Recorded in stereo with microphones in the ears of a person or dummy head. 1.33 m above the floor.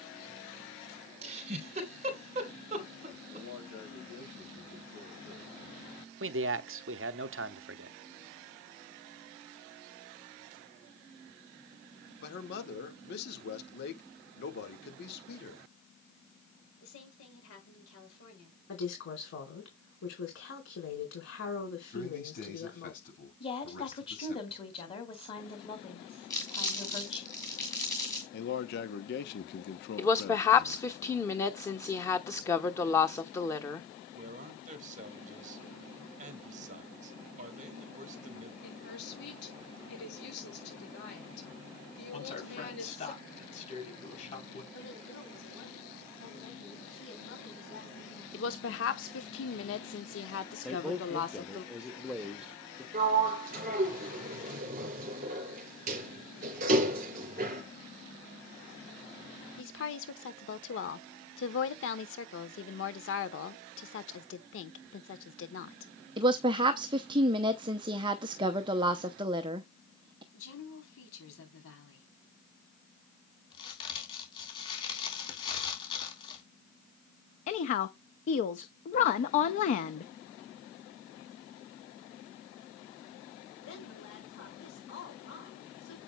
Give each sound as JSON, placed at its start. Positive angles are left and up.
{"t": 1.2, "sound": "a giggle", "side_deg": -40, "distance_m": 3.5}
{"t": 3.3, "sound": "a man speaking", "side_deg": 90, "distance_m": 7.5}
{"t": 6.2, "sound": "a man speaking", "side_deg": -55, "distance_m": 0.6}
{"t": 12.2, "sound": "a man speaking", "side_deg": 60, "distance_m": 1.8}
{"t": 16.8, "sound": "a woman speaking", "side_deg": 80, "distance_m": 6.5}
{"t": 18.7, "sound": "a woman speaking", "side_deg": 75, "distance_m": 4.5}
{"t": 21.9, "sound": "a man speaking", "side_deg": 50, "distance_m": 7.0}
{"t": 23.4, "sound": "a woman speaking", "side_deg": 35, "distance_m": 3.0}
{"t": 26.3, "sound": "crumpling", "side_deg": 20, "distance_m": 2.5}
{"t": 28.3, "sound": "a man speaking", "side_deg": 60, "distance_m": 0.9}
{"t": 30.0, "sound": "a woman speaking", "side_deg": 20, "distance_m": 1.1}
{"t": 34.1, "sound": "a man speaking", "side_deg": -40, "distance_m": 2.0}
{"t": 38.6, "sound": "a woman speaking", "side_deg": 65, "distance_m": 6.0}
{"t": 42.1, "sound": "a man speaking", "side_deg": 40, "distance_m": 4.0}
{"t": 44.7, "sound": "a woman speaking", "side_deg": 80, "distance_m": 7.0}
{"t": 48.3, "sound": "a woman speaking", "side_deg": 70, "distance_m": 1.0}
{"t": 50.6, "sound": "a man speaking", "side_deg": 0, "distance_m": 0.8}
{"t": 52.9, "sound": "a sliding door", "side_deg": -45, "distance_m": 3.0}
{"t": 59.6, "sound": "a woman speaking", "side_deg": 70, "distance_m": 1.1}
{"t": 66.2, "sound": "a woman speaking", "side_deg": -25, "distance_m": 0.7}
{"t": 70.3, "sound": "a woman speaking", "side_deg": 75, "distance_m": 4.0}
{"t": 73.5, "sound": "a crack", "side_deg": 30, "distance_m": 3.5}
{"t": 77.5, "sound": "a woman speaking", "side_deg": 45, "distance_m": 0.6}
{"t": 83.6, "sound": "a woman speaking", "side_deg": 80, "distance_m": 7.0}